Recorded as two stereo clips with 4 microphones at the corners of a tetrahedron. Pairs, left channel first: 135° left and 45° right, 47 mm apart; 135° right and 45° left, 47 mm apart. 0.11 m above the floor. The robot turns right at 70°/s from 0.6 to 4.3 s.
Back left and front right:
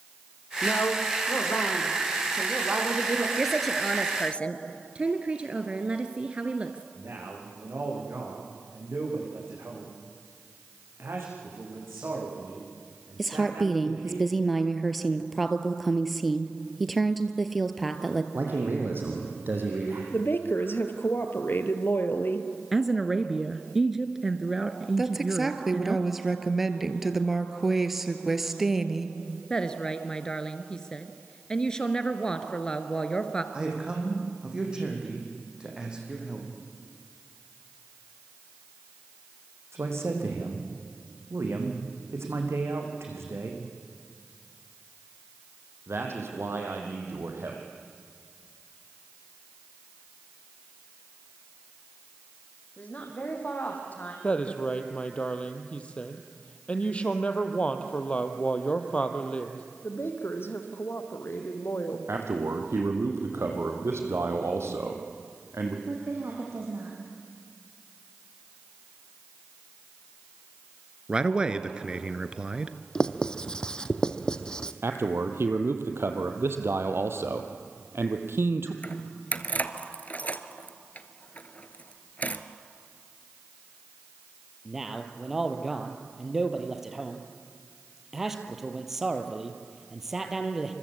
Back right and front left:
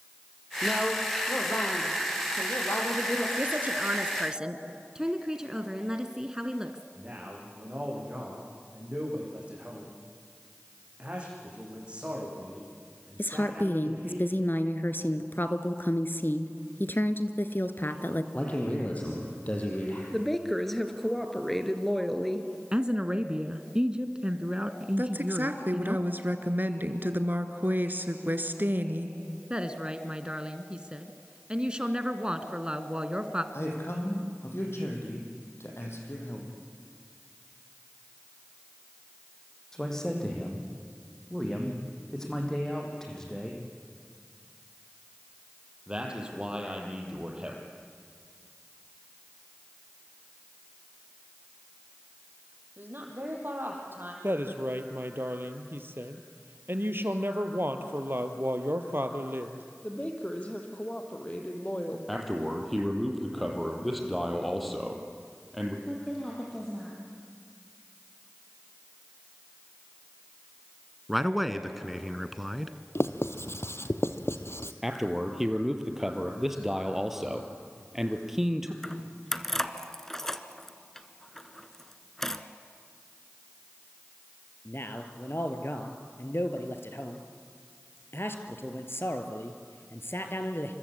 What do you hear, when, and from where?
0.6 s a woman speaking: 105° left, 4.5 m; by 3.3 s 70° right, 4.5 m
3.4 s a woman speaking: 35° left, 1.5 m; by 4.6 s 100° left, 1.5 m
5.0 s a woman speaking: 15° right, 1.5 m
6.9 s a man speaking: 20° right, 9 m
13.2 s a woman speaking: 135° right, 1.6 m
18.3 s a man speaking: 80° right, 4.5 m
20.1 s a woman speaking: 140° left, 2.5 m
22.7 s a woman speaking: 25° left, 1.1 m
25.0 s a woman speaking: 35° left, 1.8 m
29.5 s a woman speaking: 85° left, 1.6 m
33.5 s a man speaking: 115° right, 6.5 m
39.7 s a man speaking: 55° right, 5.5 m
45.9 s a man speaking: 25° right, 4.5 m
52.8 s a woman speaking: 85° left, 5.5 m
54.2 s a woman speaking: 75° left, 2.5 m
59.8 s a woman speaking: 165° left, 3 m
62.1 s a man speaking: 45° right, 4.5 m
65.9 s a woman speaking: 55° right, 5 m
71.1 s a man speaking: 40° right, 1.3 m
73.0 s writing: 155° right, 1.2 m
74.8 s a man speaking: 40° right, 3 m
78.8 s keys jangling: 150° left, 1.2 m
84.7 s a man speaking: 125° right, 2.5 m